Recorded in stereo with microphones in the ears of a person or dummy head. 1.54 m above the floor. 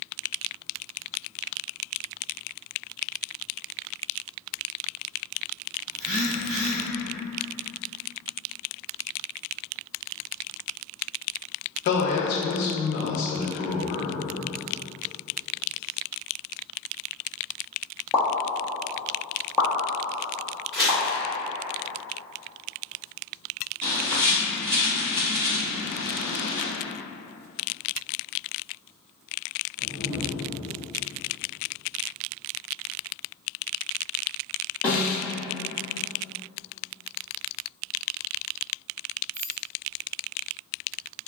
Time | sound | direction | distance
5.9 | a phone buzzing | 35° right (ahead or behind) | 0.9 m
11.8 | a man speaking | 45° left (ahead or behind) | 0.5 m
18.1 | a pop | centre (ahead or behind) | 0.9 m
20.7 | crumpling | centre (ahead or behind) | 1.7 m
23.8 | a bird | 50° right (ahead or behind) | 1.9 m
29.8 | a whoosh | 30° right (ahead or behind) | 1.5 m
34.8 | a snare drum | 10° left (ahead or behind) | 1.5 m
39.3 | keys jangling | 40° right (ahead or behind) | 1.0 m